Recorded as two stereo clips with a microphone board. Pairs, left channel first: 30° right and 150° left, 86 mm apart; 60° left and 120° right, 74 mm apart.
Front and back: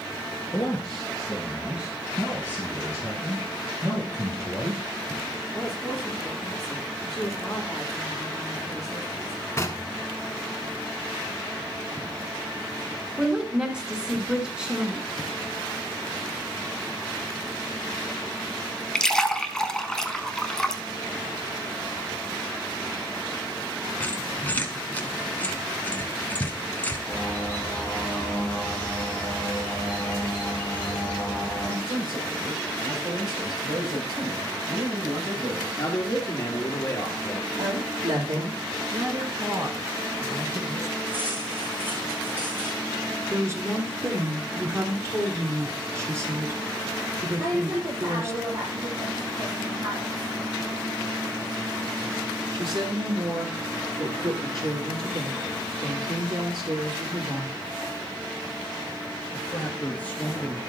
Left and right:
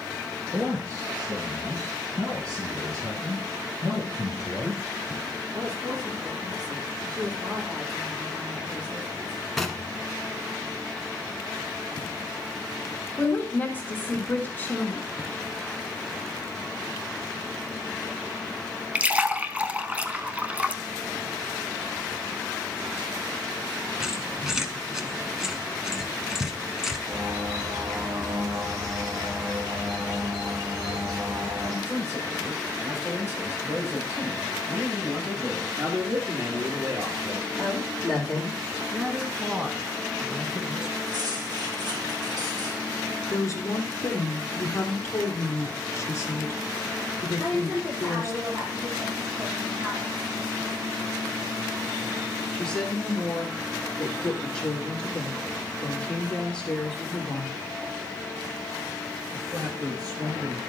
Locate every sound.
0.5 s a man speaking: 100° right, 1.7 m; by 4.9 s 165° right, 3.5 m
5.5 s a woman speaking: 120° right, 3.5 m
9.6 s knocking: 25° right, 1.0 m
13.2 s a woman speaking: 85° left, 1.7 m
18.9 s a splash: 100° right, 0.7 m
24.0 s a squeak: 50° right, 1.0 m
27.1 s a bird: 105° right, 3.5 m
31.9 s a man speaking: straight behind, 6 m
35.8 s a man speaking: 85° right, 3 m
37.6 s a man speaking: 150° left, 4.5 m
38.9 s a man speaking: 170° left, 1.9 m
41.0 s cutlery clinking: 140° right, 5 m
43.3 s a woman speaking: 100° left, 1.7 m
47.4 s a woman speaking: straight behind, 4.5 m
52.5 s a woman speaking: 135° left, 3.5 m
59.3 s a man speaking: 100° right, 2.5 m